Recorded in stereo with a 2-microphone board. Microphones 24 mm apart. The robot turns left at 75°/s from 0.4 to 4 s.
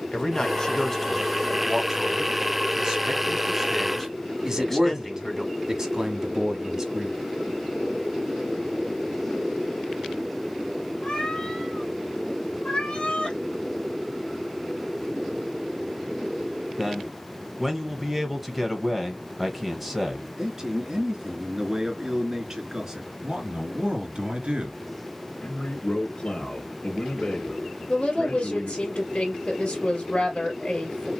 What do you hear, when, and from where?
0.1 s a man speaking: 30° left (ahead or behind), 1.2 m; by 5.5 s 10° left (ahead or behind), 1.2 m
4.5 s a man speaking: 20° right (ahead or behind), 1.1 m
11.0 s a cat meowing: 40° left (ahead or behind), 3 m
16.8 s a man speaking: 10° right (ahead or behind), 1.3 m
20.4 s a man speaking: 25° right (ahead or behind), 2.5 m
23.2 s a man speaking: 50° right (ahead or behind), 3 m
25.4 s a man speaking: 40° left (ahead or behind), 3 m
27.9 s a woman speaking: 55° left (ahead or behind), 3 m